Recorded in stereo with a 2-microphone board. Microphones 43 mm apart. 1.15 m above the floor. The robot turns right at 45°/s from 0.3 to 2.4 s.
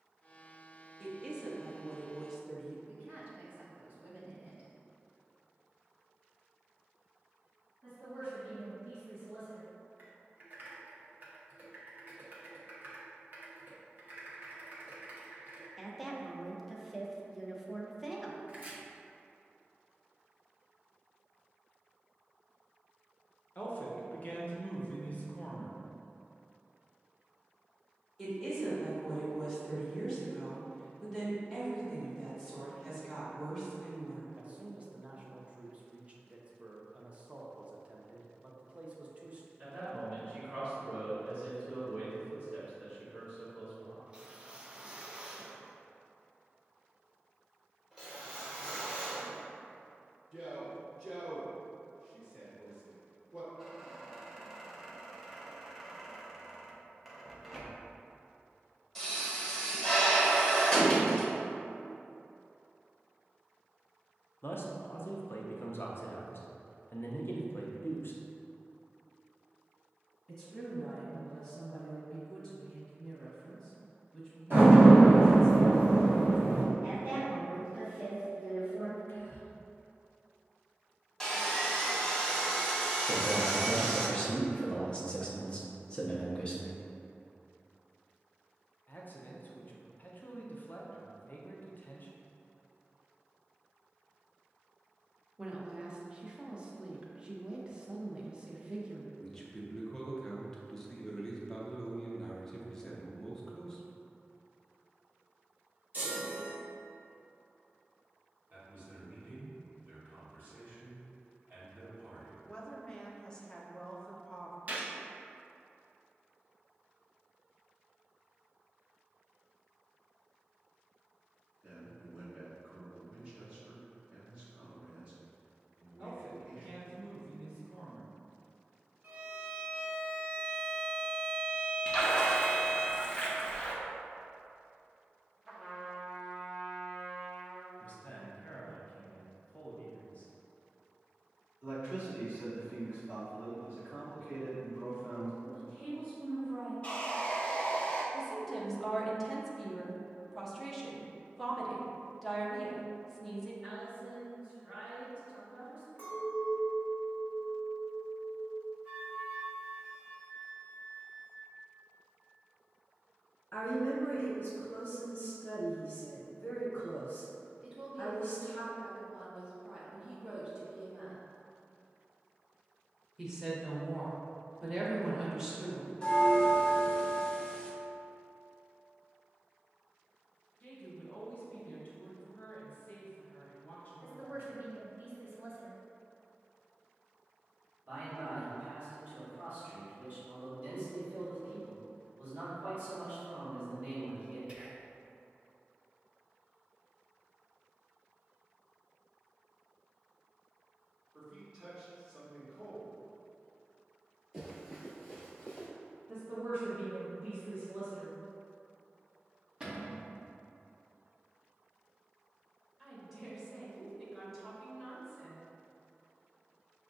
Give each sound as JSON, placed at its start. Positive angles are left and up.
{"t": 1.0, "sound": "a woman speaking", "side_deg": -25, "distance_m": 0.6}
{"t": 2.9, "sound": "a woman speaking", "side_deg": -40, "distance_m": 1.2}
{"t": 7.8, "sound": "a woman speaking", "side_deg": -65, "distance_m": 1.6}
{"t": 10.0, "sound": "typing on a keyboard", "side_deg": -50, "distance_m": 0.8}
{"t": 15.8, "sound": "a woman speaking", "side_deg": -5, "distance_m": 0.6}
{"t": 18.5, "sound": "chopping", "side_deg": -35, "distance_m": 0.7}
{"t": 23.6, "sound": "a man speaking", "side_deg": 40, "distance_m": 0.7}
{"t": 28.2, "sound": "a woman speaking", "side_deg": -10, "distance_m": 1.6}
{"t": 34.4, "sound": "a man speaking", "side_deg": -30, "distance_m": 0.6}
{"t": 39.6, "sound": "a man speaking", "side_deg": -40, "distance_m": 1.9}
{"t": 44.1, "sound": "a whoosh", "side_deg": -25, "distance_m": 0.5}
{"t": 47.9, "sound": "a whoosh", "side_deg": -10, "distance_m": 1.4}
{"t": 50.3, "sound": "a man speaking", "side_deg": -10, "distance_m": 0.9}
{"t": 53.6, "sound": "a squeak", "side_deg": 0, "distance_m": 0.6}
{"t": 59.0, "sound": "a pop", "side_deg": 10, "distance_m": 1.3}
{"t": 64.4, "sound": "a man speaking", "side_deg": 60, "distance_m": 0.5}
{"t": 70.3, "sound": "a woman speaking", "side_deg": 10, "distance_m": 1.1}
{"t": 74.5, "sound": "a door slam", "side_deg": -55, "distance_m": 1.8}
{"t": 76.8, "sound": "a woman speaking", "side_deg": -50, "distance_m": 1.5}
{"t": 79.1, "sound": "whispering", "side_deg": 60, "distance_m": 0.6}
{"t": 81.2, "sound": "sawing", "side_deg": 15, "distance_m": 0.7}
{"t": 83.1, "sound": "a man speaking", "side_deg": 20, "distance_m": 0.7}
{"t": 88.9, "sound": "a man speaking", "side_deg": 45, "distance_m": 0.5}
{"t": 95.4, "sound": "a woman speaking", "side_deg": -25, "distance_m": 0.6}
{"t": 99.2, "sound": "a man speaking", "side_deg": 10, "distance_m": 0.7}
{"t": 105.9, "sound": "a chime", "side_deg": -40, "distance_m": 1.7}
{"t": 108.5, "sound": "a man speaking", "side_deg": -50, "distance_m": 1.7}
{"t": 112.5, "sound": "a woman speaking", "side_deg": 20, "distance_m": 0.6}
{"t": 114.7, "sound": "a gunshot", "side_deg": -40, "distance_m": 0.8}
{"t": 121.6, "sound": "a man speaking", "side_deg": -25, "distance_m": 1.6}
{"t": 126.0, "sound": "a man speaking", "side_deg": -65, "distance_m": 1.2}
{"t": 129.0, "sound": "a violin", "side_deg": -65, "distance_m": 0.9}
{"t": 131.9, "sound": "a splash", "side_deg": 25, "distance_m": 0.7}
{"t": 135.4, "sound": "a trumpet", "side_deg": 0, "distance_m": 0.8}
{"t": 137.8, "sound": "a man speaking", "side_deg": 35, "distance_m": 0.9}
{"t": 141.6, "sound": "a man speaking", "side_deg": -30, "distance_m": 1.9}
{"t": 145.4, "sound": "a woman speaking", "side_deg": -50, "distance_m": 1.9}
{"t": 146.8, "sound": "sawing", "side_deg": 35, "distance_m": 0.5}
{"t": 148.1, "sound": "a woman speaking", "side_deg": 0, "distance_m": 0.7}
{"t": 153.6, "sound": "a woman speaking", "side_deg": -25, "distance_m": 1.3}
{"t": 156.0, "sound": "a clink", "side_deg": -50, "distance_m": 1.7}
{"t": 158.8, "sound": "a flute", "side_deg": -25, "distance_m": 0.8}
{"t": 163.5, "sound": "a woman speaking", "side_deg": 35, "distance_m": 1.0}
{"t": 167.6, "sound": "a woman speaking", "side_deg": -25, "distance_m": 0.9}
{"t": 173.2, "sound": "a woman speaking", "side_deg": -15, "distance_m": 1.0}
{"t": 176.0, "sound": "a bell", "side_deg": 25, "distance_m": 0.5}
{"t": 180.6, "sound": "a woman speaking", "side_deg": 35, "distance_m": 1.1}
{"t": 184.0, "sound": "a woman speaking", "side_deg": -55, "distance_m": 1.0}
{"t": 187.9, "sound": "a man speaking", "side_deg": -45, "distance_m": 1.6}
{"t": 194.5, "sound": "whispering", "side_deg": -25, "distance_m": 0.6}
{"t": 201.1, "sound": "a man speaking", "side_deg": -20, "distance_m": 1.7}
{"t": 204.3, "sound": "running footsteps", "side_deg": -15, "distance_m": 1.2}
{"t": 206.1, "sound": "a woman speaking", "side_deg": -60, "distance_m": 1.5}
{"t": 209.6, "sound": "a cupboard door", "side_deg": -20, "distance_m": 0.8}
{"t": 212.8, "sound": "a woman speaking", "side_deg": -5, "distance_m": 1.5}